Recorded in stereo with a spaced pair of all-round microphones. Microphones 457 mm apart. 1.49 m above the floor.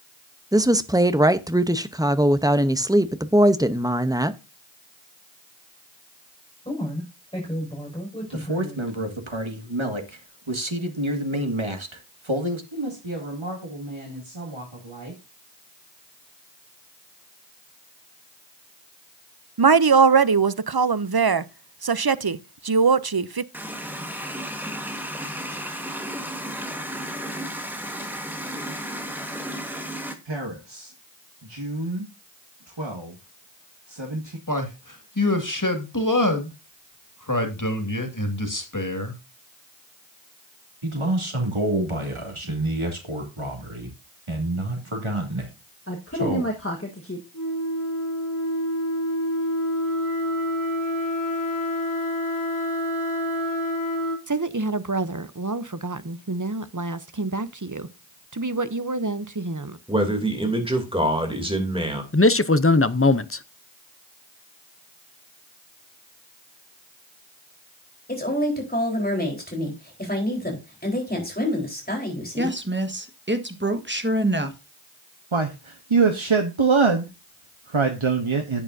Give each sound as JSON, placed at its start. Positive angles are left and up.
{"t": 0.5, "sound": "a woman speaking", "side_deg": -5, "distance_m": 0.8}
{"t": 6.7, "sound": "a woman speaking", "side_deg": 10, "distance_m": 6.0}
{"t": 8.3, "sound": "a man speaking", "side_deg": -75, "distance_m": 1.9}
{"t": 12.7, "sound": "a woman speaking", "side_deg": -75, "distance_m": 2.5}
{"t": 19.6, "sound": "a woman speaking", "side_deg": -50, "distance_m": 0.6}
{"t": 23.5, "sound": "a running tap", "side_deg": -5, "distance_m": 1.5}
{"t": 30.2, "sound": "a man speaking", "side_deg": -60, "distance_m": 1.7}
{"t": 34.5, "sound": "a man speaking", "side_deg": 40, "distance_m": 2.0}
{"t": 40.8, "sound": "a man speaking", "side_deg": -85, "distance_m": 3.0}
{"t": 45.9, "sound": "a man speaking", "side_deg": 25, "distance_m": 1.4}
{"t": 47.3, "sound": "a flute", "side_deg": 40, "distance_m": 3.5}
{"t": 54.3, "sound": "a woman speaking", "side_deg": -40, "distance_m": 0.8}
{"t": 59.9, "sound": "a man speaking", "side_deg": -10, "distance_m": 3.0}
{"t": 62.1, "sound": "a man speaking", "side_deg": 30, "distance_m": 0.6}
{"t": 68.1, "sound": "a woman speaking", "side_deg": 20, "distance_m": 4.0}
{"t": 72.4, "sound": "a woman speaking", "side_deg": -20, "distance_m": 1.4}
{"t": 75.3, "sound": "a man speaking", "side_deg": -75, "distance_m": 1.1}